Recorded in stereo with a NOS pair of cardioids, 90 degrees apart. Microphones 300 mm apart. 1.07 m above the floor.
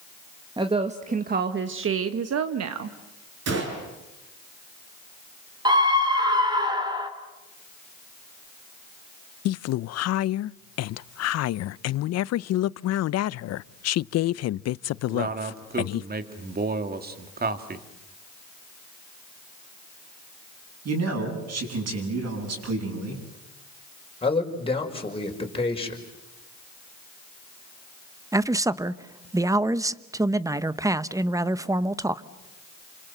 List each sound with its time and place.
0.6 s a woman speaking: 15° right, 1.4 m; by 3.0 s 70° right, 1.6 m
3.5 s a gunshot: 55° right, 6.5 m
5.7 s a scream: 15° right, 4.5 m
9.4 s a woman speaking: 60° left, 0.5 m
15.1 s a man speaking: 30° right, 2.5 m
20.9 s a man speaking: 60° right, 8.5 m
24.2 s a man speaking: 20° left, 5.5 m
28.3 s a man speaking: 10° right, 0.9 m